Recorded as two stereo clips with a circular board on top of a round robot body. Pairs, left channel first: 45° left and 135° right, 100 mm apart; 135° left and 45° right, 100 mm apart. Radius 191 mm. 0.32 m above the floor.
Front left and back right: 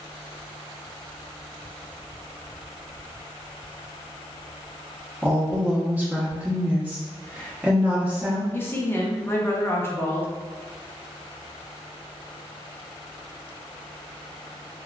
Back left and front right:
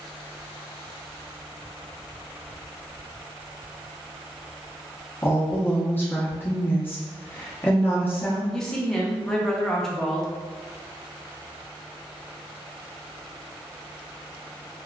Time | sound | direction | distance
5.2 | a woman speaking | 170° left | 0.9 m
8.5 | a woman speaking | 60° left | 0.9 m